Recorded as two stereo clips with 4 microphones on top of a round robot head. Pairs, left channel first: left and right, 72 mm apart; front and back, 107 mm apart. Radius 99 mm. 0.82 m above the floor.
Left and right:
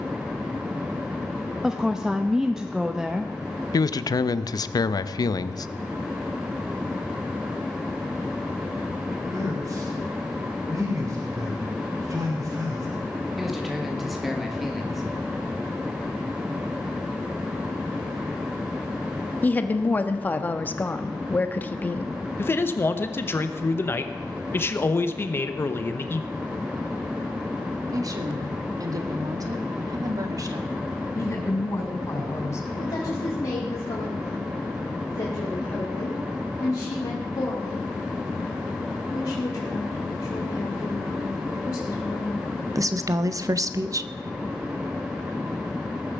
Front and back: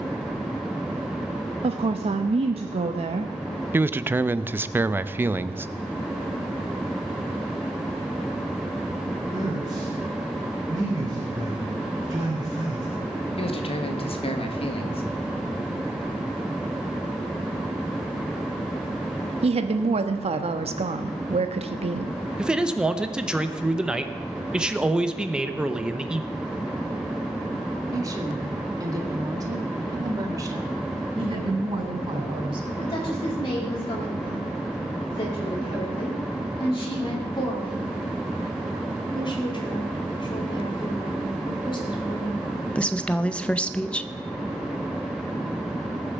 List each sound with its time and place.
1.6 s a woman speaking: 175° right, 0.8 m
3.7 s a man speaking: 110° left, 0.6 m
9.3 s a man speaking: 125° right, 2.5 m
13.4 s a man speaking: straight ahead, 1.7 m
19.4 s a woman speaking: 155° left, 1.1 m
22.4 s a man speaking: 100° left, 1.1 m
27.9 s a woman speaking: 125° right, 1.6 m
31.1 s a woman speaking: 135° left, 6.5 m
32.8 s a woman speaking: 55° left, 2.5 m
39.1 s a woman speaking: 40° left, 3 m
42.8 s a woman speaking: 80° right, 0.6 m